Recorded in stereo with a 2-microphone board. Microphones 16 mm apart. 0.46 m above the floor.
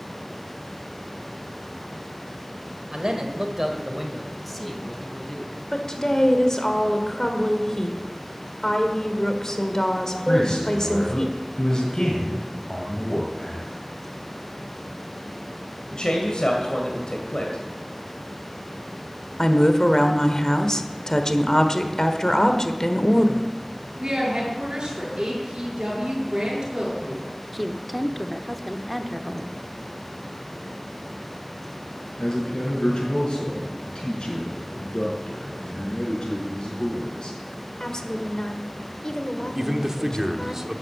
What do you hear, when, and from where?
2.9 s a man speaking: 50° right (ahead or behind), 1.8 m; by 5.5 s 15° left (ahead or behind), 3.5 m
5.7 s a woman speaking: 35° left (ahead or behind), 1.9 m
10.3 s a man speaking: 45° left (ahead or behind), 1.9 m
15.9 s a man speaking: 60° left (ahead or behind), 2 m
19.4 s a woman speaking: 40° left (ahead or behind), 1.2 m
24.0 s a woman speaking: 45° right (ahead or behind), 6 m
27.5 s a woman speaking: 5° left (ahead or behind), 0.8 m
32.2 s a man speaking: 60° left (ahead or behind), 6 m
37.8 s a woman speaking: 45° left (ahead or behind), 1.6 m
39.5 s a man speaking: 20° right (ahead or behind), 1.1 m